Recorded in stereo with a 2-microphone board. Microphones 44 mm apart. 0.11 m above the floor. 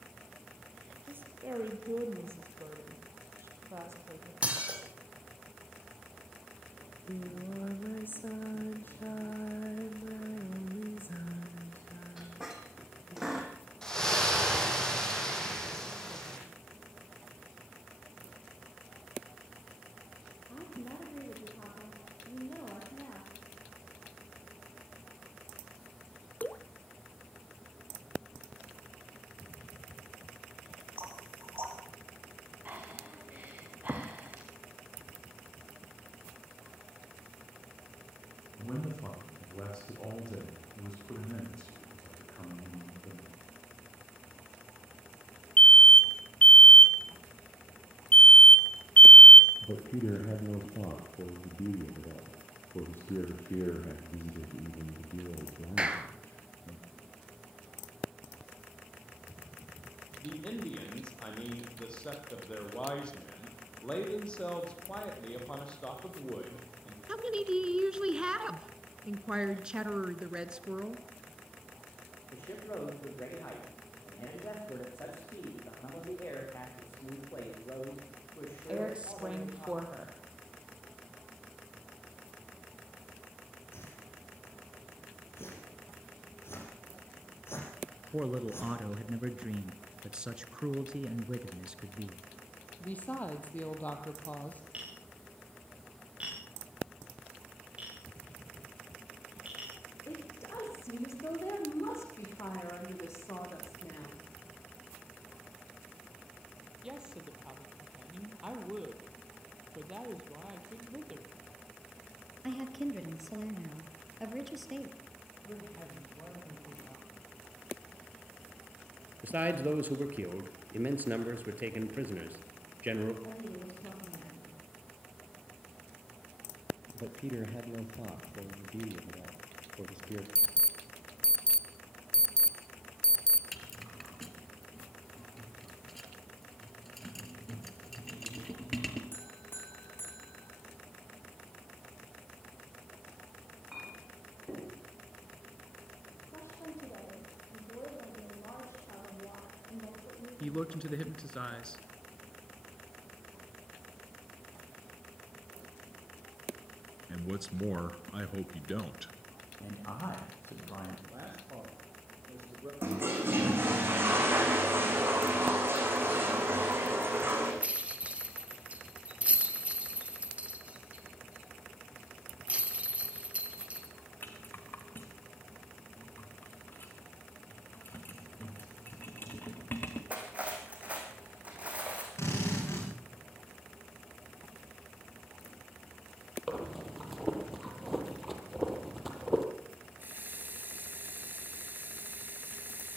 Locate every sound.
1.1 s a woman speaking: 45° right (ahead or behind), 3.5 m; by 4.3 s 70° right (ahead or behind), 4.5 m
4.4 s dishes clattering: 30° right (ahead or behind), 3.5 m
6.8 s singing: 50° left (ahead or behind), 2 m
12.2 s a squeak: 10° right (ahead or behind), 3.5 m
13.8 s a splash: 15° left (ahead or behind), 5 m
20.5 s a woman speaking: 35° left (ahead or behind), 4 m
26.4 s dripping: 40° left (ahead or behind), 0.7 m
31.0 s knocking: 50° right (ahead or behind), 4.5 m
32.6 s breathing: 40° right (ahead or behind), 3 m
38.6 s a man speaking: 20° left (ahead or behind), 6.5 m
45.6 s an alarm: 30° left (ahead or behind), 1.3 m
49.6 s a man speaking: 55° left (ahead or behind), 3 m
55.8 s a clap: 25° right (ahead or behind), 1.9 m
60.2 s a man speaking: 20° left (ahead or behind), 5.5 m
67.1 s a woman speaking: 15° right (ahead or behind), 1.2 m
72.3 s a man speaking: 60° left (ahead or behind), 8.5 m
78.7 s a woman speaking: 25° right (ahead or behind), 3.5 m
83.7 s a whoosh: 65° left (ahead or behind), 5.5 m
88.1 s a man speaking: 20° right (ahead or behind), 1.4 m
92.8 s a woman speaking: 35° left (ahead or behind), 3 m
94.7 s tapping: 20° right (ahead or behind), 10 m
100.0 s a woman speaking: 80° left, 6.5 m
106.8 s a woman speaking: 15° right (ahead or behind), 3 m
112.4 s a woman speaking: centre (ahead or behind), 2.5 m
115.4 s a woman speaking: 50° left (ahead or behind), 9.5 m
119.2 s a man speaking: 40° right (ahead or behind), 2 m
123.2 s a woman speaking: 35° left (ahead or behind), 5 m
126.9 s a man speaking: 20° right (ahead or behind), 2.5 m
130.3 s an alarm: 20° left (ahead or behind), 1.1 m
133.5 s a rattle: 5° left (ahead or behind), 2.5 m
139.1 s a buzzer: 55° left (ahead or behind), 3 m
143.7 s a clink: 5° right (ahead or behind), 8.5 m
146.3 s a woman speaking: 70° left (ahead or behind), 5.5 m
150.4 s a man speaking: 20° left (ahead or behind), 1.1 m
157.1 s a man speaking: 5° right (ahead or behind), 1.1 m
159.6 s a man speaking: 60° left (ahead or behind), 5 m
161.1 s a man speaking: 70° right (ahead or behind), 5.5 m
162.8 s a toilet flushing: 55° right (ahead or behind), 5.5 m
167.6 s a rattle: 30° right (ahead or behind), 1.5 m
174.2 s a rattle: 45° left (ahead or behind), 2.5 m
180.1 s cutlery clinking: 30° right (ahead or behind), 4.5 m
182.2 s a drill: 75° left (ahead or behind), 8.5 m
186.5 s breathing: 5° right (ahead or behind), 3 m
190.0 s a running tap: 45° right (ahead or behind), 1.1 m